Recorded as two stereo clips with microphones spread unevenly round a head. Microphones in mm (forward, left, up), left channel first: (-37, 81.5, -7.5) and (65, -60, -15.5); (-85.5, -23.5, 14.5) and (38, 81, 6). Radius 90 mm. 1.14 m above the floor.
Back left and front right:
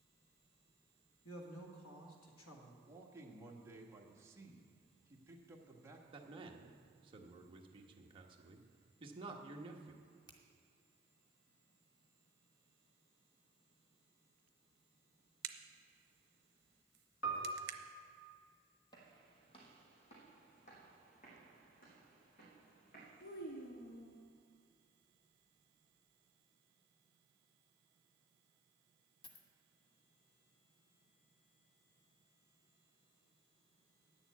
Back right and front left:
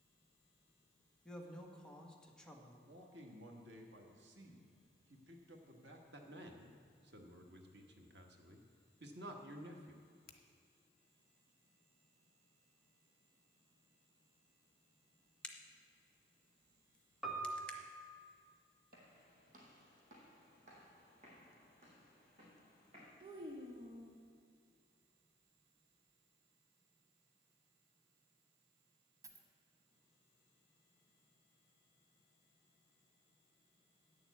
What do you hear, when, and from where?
1.2 s a man speaking: 135° left, 1.7 m
2.9 s a man speaking: 20° left, 1.5 m
6.1 s a man speaking: 5° left, 1.2 m
10.3 s a finger snap: 165° right, 1.1 m
15.4 s a crack: 55° right, 0.7 m
17.2 s a piano: 130° left, 1.7 m
18.9 s footsteps: 65° left, 2.5 m; by 23.1 s 90° left, 6.5 m
23.2 s a child speaking: 100° left, 1.2 m
29.2 s a dropped coin: 100° left, 1.1 m